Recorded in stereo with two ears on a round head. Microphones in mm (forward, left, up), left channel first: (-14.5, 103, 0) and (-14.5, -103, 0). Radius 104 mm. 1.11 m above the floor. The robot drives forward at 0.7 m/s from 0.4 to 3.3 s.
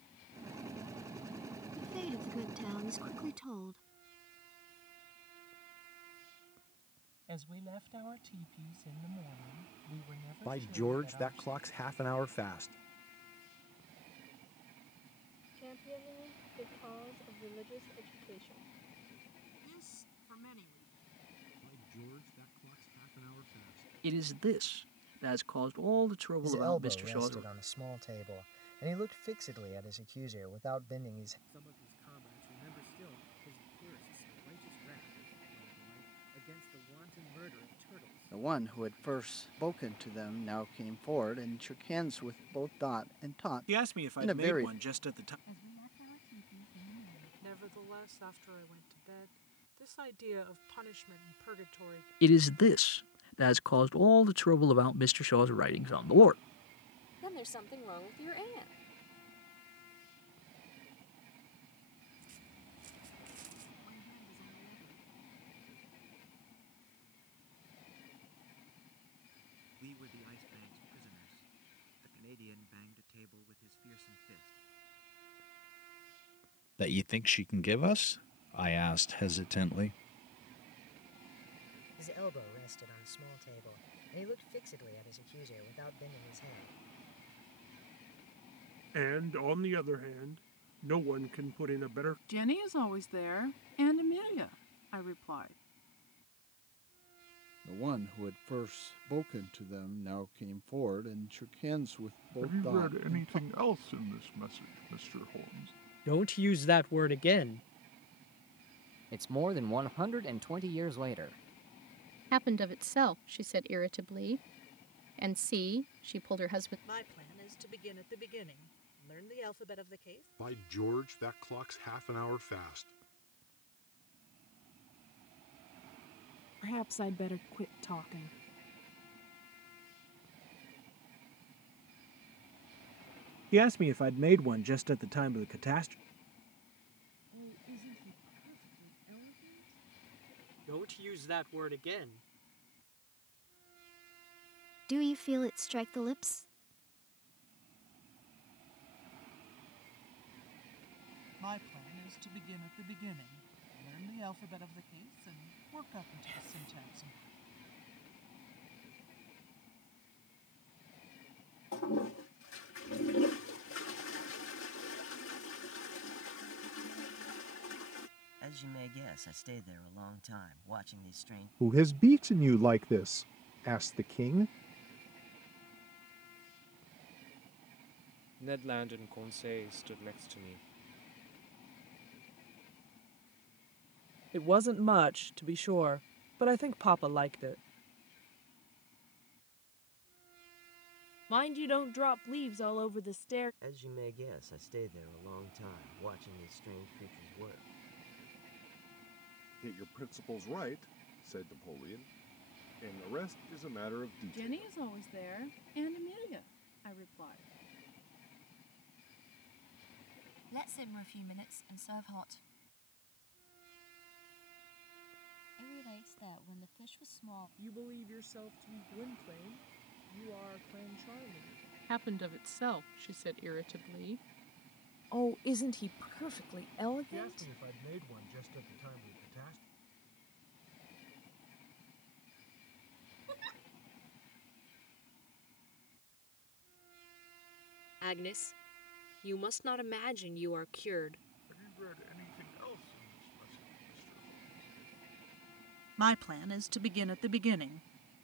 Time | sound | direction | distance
1.8 | a woman speaking | 5° right (ahead or behind) | ?
7.3 | a woman speaking | 20° right (ahead or behind) | ?
10.4 | a man speaking | 10° left (ahead or behind) | ?
15.6 | a woman speaking | centre (ahead or behind) | ?
19.6 | a woman speaking | 60° left (ahead or behind) | ?
21.6 | a man speaking | 40° left (ahead or behind) | ?
24.0 | a man speaking | 70° right (ahead or behind) | ?
26.4 | a man speaking | 15° right (ahead or behind) | ?
31.5 | a man speaking | 10° right (ahead or behind) | ?
38.3 | a man speaking | 5° left (ahead or behind) | ?
43.7 | a man speaking | 75° right (ahead or behind) | ?
45.5 | a woman speaking | 50° left (ahead or behind) | ?
47.4 | a woman speaking | 80° right | ?
52.2 | a man speaking | 60° left (ahead or behind) | ?
57.2 | a woman speaking | 20° left (ahead or behind) | ?
62.2 | footsteps | 35° right (ahead or behind) | ?
63.8 | a woman speaking | 40° left (ahead or behind) | ?
69.8 | a man speaking | 45° right (ahead or behind) | ?
76.8 | a man speaking | 30° left (ahead or behind) | ?
82.0 | a man speaking | 55° left (ahead or behind) | ?
88.9 | a man speaking | 60° right (ahead or behind) | ?
92.3 | a woman speaking | 70° left (ahead or behind) | ?
97.7 | a man speaking | 30° right (ahead or behind) | ?
102.4 | a man speaking | 90° right | ?
106.1 | a woman speaking | 35° left (ahead or behind) | ?
109.1 | a man speaking | 20° right (ahead or behind) | ?
112.3 | a woman speaking | 40° right (ahead or behind) | ?
116.9 | a woman speaking | 40° left (ahead or behind) | ?
120.4 | a man speaking | 80° left | ?
126.6 | a woman speaking | 25° left (ahead or behind) | ?
133.5 | a man speaking | 40° right (ahead or behind) | ?
137.3 | a woman speaking | 90° right | ?
140.7 | a woman speaking | 80° right | ?
144.9 | a woman speaking | 5° right (ahead or behind) | ?
151.4 | a woman speaking | 20° right (ahead or behind) | ?
156.2 | whispering | 30° right (ahead or behind) | ?
161.7 | a toilet flushing | 55° left (ahead or behind) | ?
168.4 | a man speaking | 60° right (ahead or behind) | ?
171.6 | a man speaking | 10° right (ahead or behind) | ?
178.4 | a man speaking | 30° right (ahead or behind) | ?
184.3 | a woman speaking | 25° right (ahead or behind) | ?
191.3 | a woman speaking | 30° left (ahead or behind) | ?
193.6 | a man speaking | 70° right (ahead or behind) | ?
199.6 | a man speaking | 15° left (ahead or behind) | ?
204.3 | a woman speaking | 40° left (ahead or behind) | ?
210.5 | a woman speaking | 85° left | ?
215.6 | a woman speaking | 25° left (ahead or behind) | ?
217.6 | a woman speaking | 10° right (ahead or behind) | ?
221.9 | a woman speaking | 50° right (ahead or behind) | ?
225.1 | a woman speaking | 20° left (ahead or behind) | ?
227.1 | a man speaking | 60° right (ahead or behind) | ?
233.3 | a giggle | 60° right (ahead or behind) | ?
238.0 | a woman speaking | 35° left (ahead or behind) | ?
241.5 | a man speaking | 65° left (ahead or behind) | ?
246.0 | a woman speaking | 60° right (ahead or behind) | ?